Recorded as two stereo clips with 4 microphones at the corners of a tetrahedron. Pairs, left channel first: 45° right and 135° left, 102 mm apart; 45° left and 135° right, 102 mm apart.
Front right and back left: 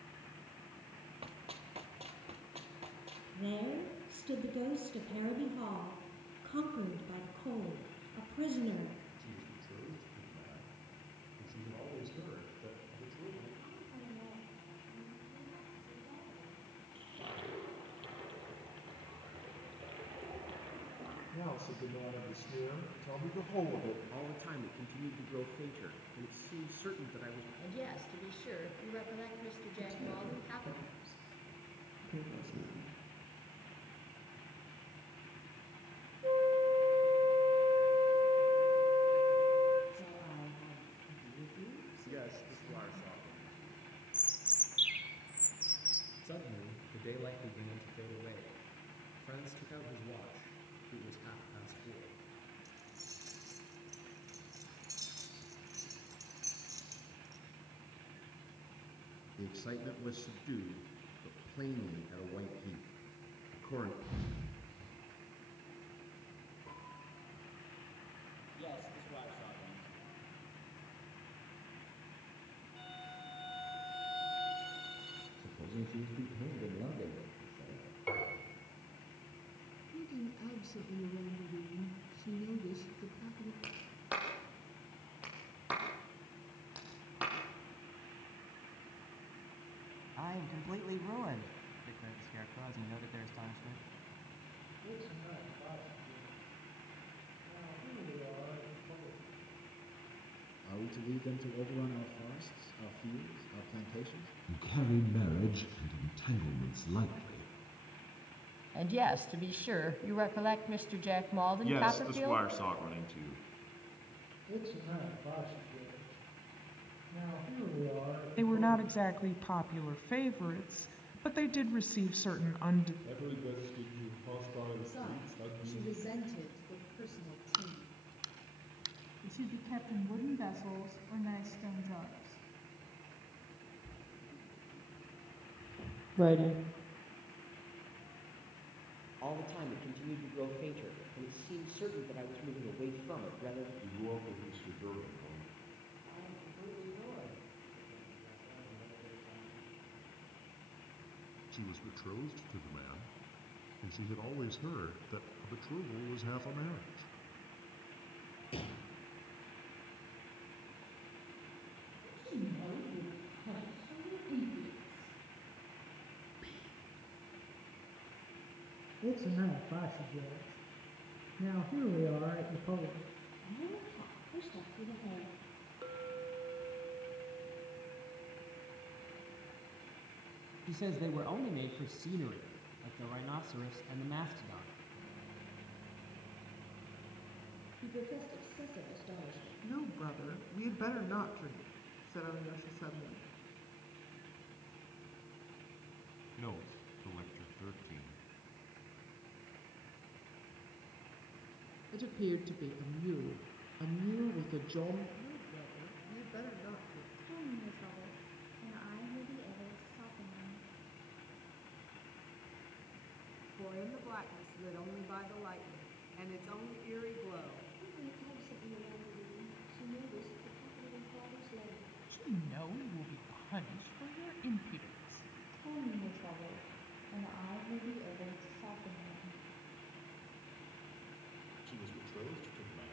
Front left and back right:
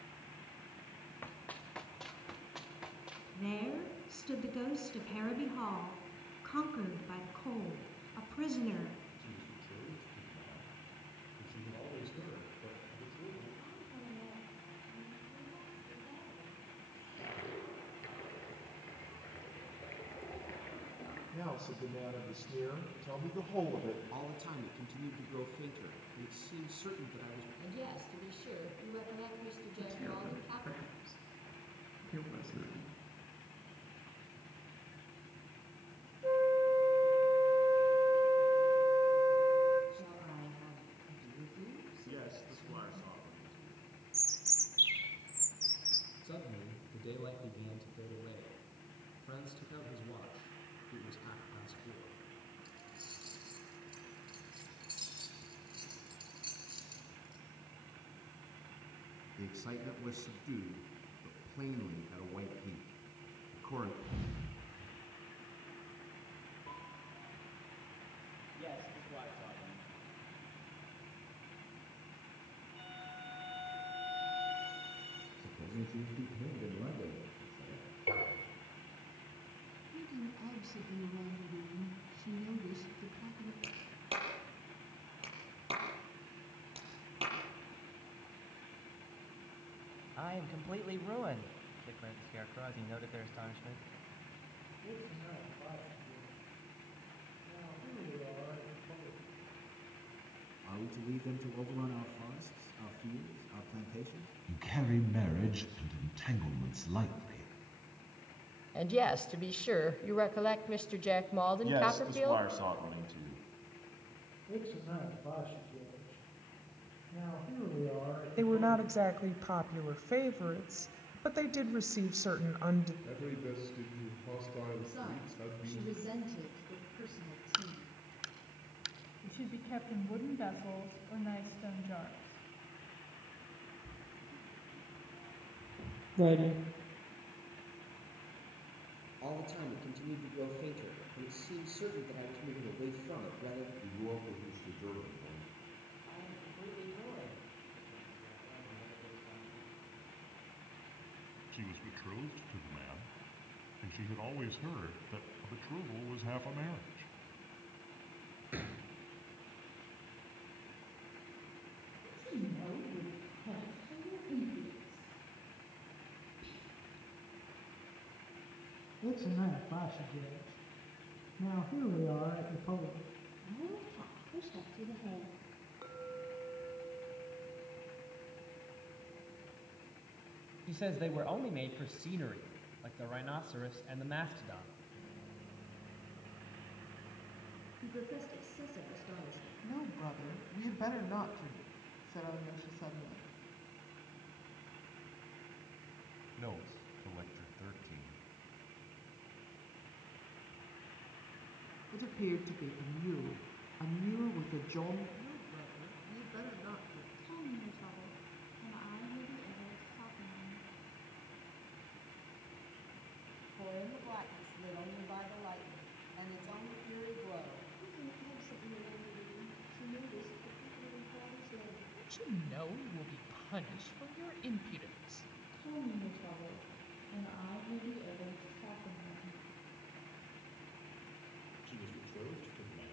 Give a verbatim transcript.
There stood the ghost of Harrowby Hall, conquered by the cold, a prisoner. Truth be told, which we have always heard, but the truth. Now, said the man of the sneer, tell me the whole of it. All the time it continued to grow fainter, and it seemed certain that I was... And yes, to be sure, you recollect Mister Jack Walden, Papa? It was not. Shall I have tea with you? Yes, the squire saw me. Suddenly, the daylight began to fade away. Franz took out his watch. It was half past four. The excitement was subdued, but plainly had a white heat. The coroner... Yes, the squire saw them. Supposing she was detained in London. Even absent in the room, she noticed the capital. I am completely ruined, declared the Scarecrow as he noted their astonishment. It's not possible. Now, here we are in public. Are we to leave them to overrun our forests, our fields, our plantations? To carry marriage and entanglements lightly. And yes, to be sure, you recollect Mister Jack Malden, yes, Copperfield? Yes, the squire saw it running too. It's not possible. Now, here we are. They were not exactly popular favorites, but they did receive certain unde... Every vestige of hostile streets had been... She resented the personal tea. It should be kept in wooden vessels or nice stone jars. Writer. All the time it continued to grow fainter, and it seemed certain that I was moving away from it rather than... You go up with Mister Durham, don't you? I am completely ruined. She was betrothed to the man, and she had always heard that a betrothal was half a marriage. You know, you're absolutely idiots. It's not possible. Now, here we are at the pole. I will talk pushed up to the head. He says they were only made for scenery, like the rhinoceros and the mastodon. He professed excessive astonishment. No, brother, we had better not drink it, said Alyosha suddenly. Note to Lecture thirteen. It appeared to be a mule. A mule with a jaw. No, brother, we had better not drink it. Tell me your trouble, and I may be able to soften them. For in the blackness lit only by the lightning, and its only eerie glow. Even absent in the rendezvous, she noticed the capital in father's letter. Don't you know you will be punished for your impudence? Tell me your trouble, and I may be able to soften them. She was betrothed to the man.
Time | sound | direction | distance
1.2 | running footsteps | 115° left | 2.5 m
3.4 | a woman speaking | 130° left | 3.5 m
9.2 | a man speaking | 90° left | 9.5 m
13.6 | a woman speaking | 145° left | 9 m
16.9 | a toilet flushing | 105° left | 6 m
21.3 | a man speaking | 45° right | 6 m
24.1 | a man speaking | 155° right | 2.5 m
27.6 | a woman speaking | 125° right | 3.5 m
29.8 | a woman speaking | 125° left | 4 m
36.2 | a flute | 160° left | 3 m
39.9 | a woman speaking | 110° right | 4.5 m
42.1 | a man speaking | 170° right | 3 m
44.1 | a bird | 160° right | 1.3 m
46.2 | a man speaking | 15° left | 3 m
52.6 | keys jangling | 170° right | 4.5 m
59.4 | a man speaking | 85° right | 2.5 m
64.0 | a thud | 165° right | 9.5 m
66.7 | a piano | 10° left | 4 m
68.6 | a man speaking | 65° right | 6 m
72.8 | a violin | 135° right | 3.5 m
75.4 | a man speaking | 175° left | 3.5 m
78.1 | a piano | 35° left | 7.5 m
79.9 | a woman speaking | 90° right | 2.5 m
83.6 | a clap | 150° right | 7.5 m
90.2 | a man speaking | 165° left | 1.2 m
94.8 | a man speaking | 160° left | 8 m
100.6 | a man speaking | 75° right | 2.5 m
104.5 | a man speaking | 50° right | 1.6 m
108.8 | a woman speaking | 100° left | 1.0 m
111.6 | a man speaking | 120° right | 2.5 m
114.5 | a man speaking | 120° left | 7.5 m
118.4 | a woman speaking | 110° right | 1.1 m
123.0 | a man speaking | 125° left | 4.5 m
124.8 | a woman speaking | 95° right | 3.5 m
127.5 | a crack | 145° left | 1.1 m
129.2 | a woman speaking | 100° left | 1.8 m
133.8 | writing | 145° right | 2 m
139.2 | a man speaking | 150° right | 4 m
143.8 | a man speaking | 165° left | 5.5 m
146.1 | a man speaking | 125° left | 9 m
151.5 | a man speaking | 70° right | 1.6 m
158.5 | a gunshot | 65° right | 1.4 m
162.0 | a woman speaking | 145° left | 7.5 m
166.4 | whispering | 145° right | 2.5 m
169.0 | a man speaking | 80° left | 2 m
173.4 | a woman speaking | 60° right | 6 m
175.8 | a clink | straight behind | 2.0 m
180.7 | a man speaking | 150° left | 1.3 m
184.9 | a microwave | 90° left | 5 m
187.8 | a woman speaking | 170° left | 4 m
189.6 | a woman speaking | 10° left | 2.5 m
196.4 | a man speaking | 95° right | 2 m
201.9 | a woman speaking | 105° left | 2.5 m
205.2 | a woman speaking | 90° right | 3 m
207.2 | a woman speaking | 75° left | 3 m
213.6 | a woman speaking | 150° right | 2.5 m
217.8 | a woman speaking | 90° left | 5.5 m
222.0 | a woman speaking | 30° right | 1.1 m
225.5 | a woman speaking | 80° left | 5 m
231.7 | a man speaking | 40° left | 7 m